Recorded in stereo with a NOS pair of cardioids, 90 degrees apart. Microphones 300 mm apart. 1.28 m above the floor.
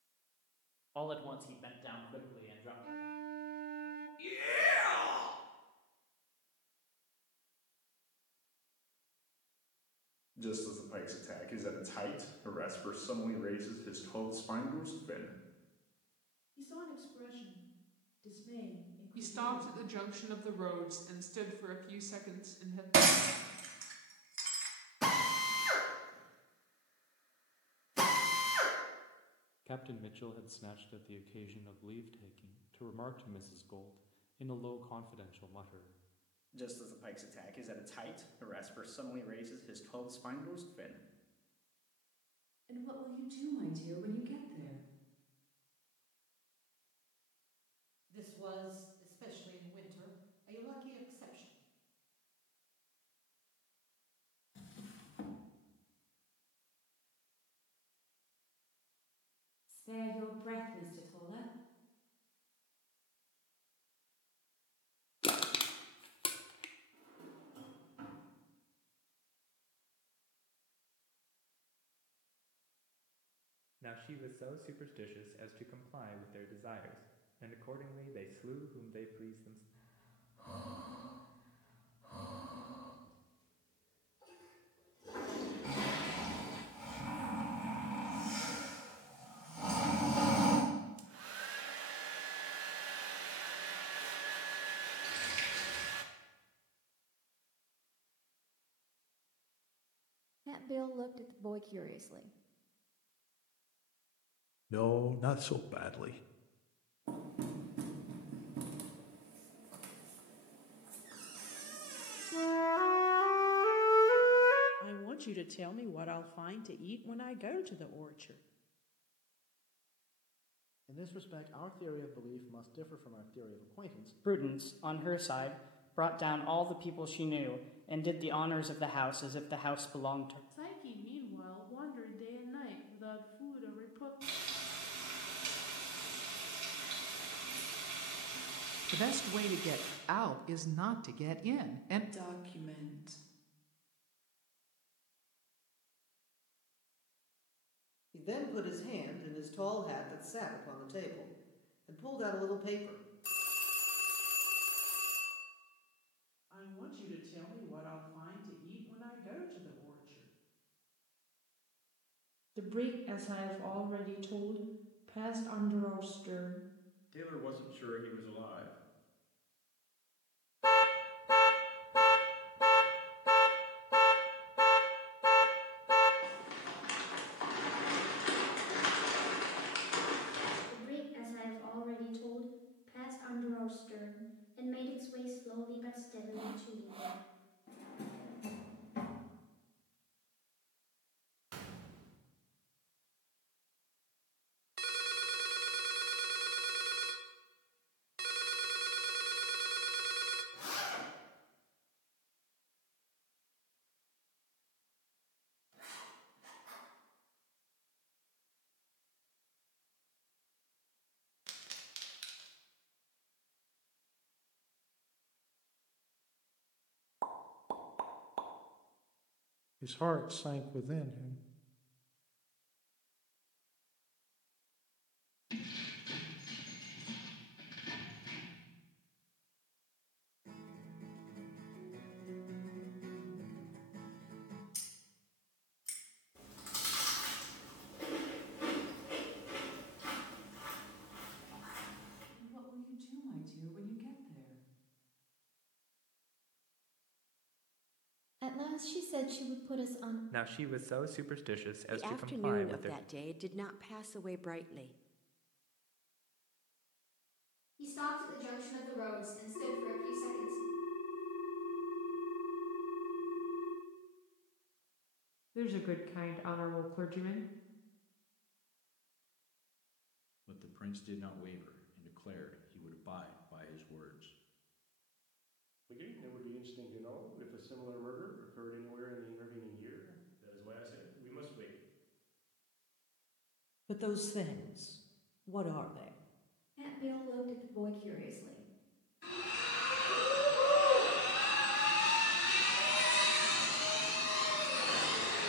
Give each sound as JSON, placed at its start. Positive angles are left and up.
{"t": 0.9, "sound": "a man speaking", "azimuth_deg": -5, "distance_m": 1.3}
{"t": 2.8, "sound": "a flute", "azimuth_deg": -30, "distance_m": 0.7}
{"t": 4.2, "sound": "a shout", "azimuth_deg": 55, "distance_m": 1.4}
{"t": 10.4, "sound": "a man speaking", "azimuth_deg": 10, "distance_m": 2.5}
{"t": 16.6, "sound": "a woman speaking", "azimuth_deg": 35, "distance_m": 4.5}
{"t": 19.1, "sound": "a woman speaking", "azimuth_deg": -65, "distance_m": 1.5}
{"t": 22.9, "sound": "breaking glass", "azimuth_deg": -45, "distance_m": 1.9}
{"t": 25.0, "sound": "a drill", "azimuth_deg": 0, "distance_m": 3.5}
{"t": 29.7, "sound": "a man speaking", "azimuth_deg": 20, "distance_m": 0.8}
{"t": 36.5, "sound": "a man speaking", "azimuth_deg": 0, "distance_m": 1.8}
{"t": 42.7, "sound": "a woman speaking", "azimuth_deg": -40, "distance_m": 3.0}
{"t": 48.1, "sound": "a man speaking", "azimuth_deg": -70, "distance_m": 2.5}
{"t": 54.5, "sound": "a drawer", "azimuth_deg": 40, "distance_m": 1.2}
{"t": 59.7, "sound": "a woman speaking", "azimuth_deg": 20, "distance_m": 2.0}
{"t": 65.2, "sound": "crushing", "azimuth_deg": 15, "distance_m": 0.9}
{"t": 66.9, "sound": "a drawer", "azimuth_deg": -60, "distance_m": 3.0}
{"t": 73.8, "sound": "a man speaking", "azimuth_deg": -25, "distance_m": 0.9}
{"t": 79.7, "sound": "breathing", "azimuth_deg": 5, "distance_m": 3.0}
{"t": 82.9, "sound": "a toilet flushing", "azimuth_deg": 15, "distance_m": 2.5}
{"t": 85.6, "sound": "snoring", "azimuth_deg": 0, "distance_m": 4.0}
{"t": 91.0, "sound": "a hair dryer", "azimuth_deg": -50, "distance_m": 1.0}
{"t": 95.0, "sound": "crumpling", "azimuth_deg": -60, "distance_m": 3.5}
{"t": 100.5, "sound": "a woman speaking", "azimuth_deg": -15, "distance_m": 0.6}
{"t": 104.7, "sound": "a man speaking", "azimuth_deg": 65, "distance_m": 0.6}
{"t": 107.1, "sound": "knocking", "azimuth_deg": -70, "distance_m": 1.8}
{"t": 112.3, "sound": "a flute", "azimuth_deg": 10, "distance_m": 0.8}
{"t": 114.8, "sound": "a woman speaking", "azimuth_deg": 25, "distance_m": 0.6}
{"t": 120.9, "sound": "a man speaking", "azimuth_deg": 15, "distance_m": 0.9}
{"t": 124.2, "sound": "a man speaking", "azimuth_deg": 15, "distance_m": 0.7}
{"t": 130.5, "sound": "a woman speaking", "azimuth_deg": 45, "distance_m": 1.0}
{"t": 134.2, "sound": "frying", "azimuth_deg": -70, "distance_m": 3.5}
{"t": 138.9, "sound": "a woman speaking", "azimuth_deg": -70, "distance_m": 0.7}
{"t": 142.1, "sound": "a woman speaking", "azimuth_deg": 0, "distance_m": 2.5}
{"t": 148.1, "sound": "a man speaking", "azimuth_deg": 20, "distance_m": 1.8}
{"t": 153.2, "sound": "a phone ringing", "azimuth_deg": 40, "distance_m": 3.0}
{"t": 156.5, "sound": "a woman speaking", "azimuth_deg": 0, "distance_m": 3.5}
{"t": 162.6, "sound": "a woman speaking", "azimuth_deg": -20, "distance_m": 2.0}
{"t": 167.1, "sound": "a man speaking", "azimuth_deg": 45, "distance_m": 2.0}
{"t": 170.6, "sound": "an alarm", "azimuth_deg": 10, "distance_m": 1.0}
{"t": 176.2, "sound": "a rattle", "azimuth_deg": 45, "distance_m": 2.5}
{"t": 180.7, "sound": "a woman speaking", "azimuth_deg": 35, "distance_m": 5.0}
{"t": 186.3, "sound": "sawing", "azimuth_deg": -20, "distance_m": 0.5}
{"t": 187.7, "sound": "a drawer", "azimuth_deg": 35, "distance_m": 1.4}
{"t": 191.5, "sound": "a gunshot", "azimuth_deg": -50, "distance_m": 1.2}
{"t": 194.8, "sound": "a ringtone", "azimuth_deg": -35, "distance_m": 1.0}
{"t": 200.5, "sound": "a zipper", "azimuth_deg": 60, "distance_m": 3.5}
{"t": 205.7, "sound": "writing", "azimuth_deg": -40, "distance_m": 3.5}
{"t": 211.5, "sound": "a pop", "azimuth_deg": -45, "distance_m": 1.8}
{"t": 217.2, "sound": "a pop", "azimuth_deg": -55, "distance_m": 1.1}
{"t": 219.8, "sound": "a man speaking", "azimuth_deg": 0, "distance_m": 0.8}
{"t": 225.5, "sound": "keys jangling", "azimuth_deg": 15, "distance_m": 1.4}
{"t": 230.4, "sound": "a guitar", "azimuth_deg": -30, "distance_m": 1.0}
{"t": 234.7, "sound": "scissors", "azimuth_deg": 10, "distance_m": 5.0}
{"t": 236.3, "sound": "chewing", "azimuth_deg": 10, "distance_m": 4.5}
{"t": 242.3, "sound": "a woman speaking", "azimuth_deg": 0, "distance_m": 4.5}
{"t": 248.4, "sound": "a woman speaking", "azimuth_deg": -20, "distance_m": 1.4}
{"t": 250.3, "sound": "a man speaking", "azimuth_deg": -50, "distance_m": 0.7}
{"t": 251.9, "sound": "a woman speaking", "azimuth_deg": 0, "distance_m": 0.5}
{"t": 257.8, "sound": "a woman speaking", "azimuth_deg": 60, "distance_m": 3.5}
{"t": 259.6, "sound": "a ringtone", "azimuth_deg": 65, "distance_m": 1.9}
{"t": 265.6, "sound": "a woman speaking", "azimuth_deg": 60, "distance_m": 0.9}
{"t": 270.5, "sound": "a man speaking", "azimuth_deg": 45, "distance_m": 1.2}
{"t": 275.9, "sound": "a man speaking", "azimuth_deg": -15, "distance_m": 2.0}
{"t": 280.4, "sound": "a man speaking", "azimuth_deg": -60, "distance_m": 2.5}
{"t": 283.9, "sound": "a woman speaking", "azimuth_deg": 20, "distance_m": 1.1}
{"t": 286.8, "sound": "a woman speaking", "azimuth_deg": 55, "distance_m": 4.5}
{"t": 289.2, "sound": "a splash", "azimuth_deg": 40, "distance_m": 3.5}